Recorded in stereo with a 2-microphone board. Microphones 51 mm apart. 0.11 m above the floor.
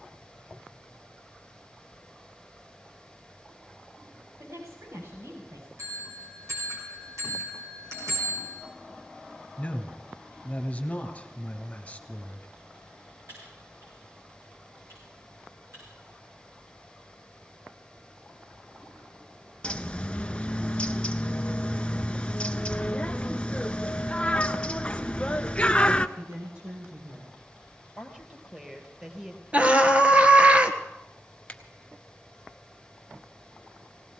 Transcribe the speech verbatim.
The next free action meeting places. No, that is not my last word. He then turned to him. Archer declared that he had... Ah!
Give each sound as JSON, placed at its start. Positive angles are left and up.
{"t": 4.4, "sound": "a woman speaking", "side_deg": -65, "distance_m": 9.5}
{"t": 5.8, "sound": "a bell", "side_deg": -75, "distance_m": 5.5}
{"t": 9.6, "sound": "a man speaking", "side_deg": 25, "distance_m": 1.5}
{"t": 13.3, "sound": "typing on a keyboard", "side_deg": -65, "distance_m": 8.5}
{"t": 19.6, "sound": "a bird", "side_deg": 20, "distance_m": 0.5}
{"t": 26.2, "sound": "a woman speaking", "side_deg": -65, "distance_m": 4.0}
{"t": 28.0, "sound": "a woman speaking", "side_deg": -10, "distance_m": 2.0}
{"t": 29.5, "sound": "a scream", "side_deg": -30, "distance_m": 1.4}
{"t": 31.5, "sound": "a finger snap", "side_deg": 20, "distance_m": 1.0}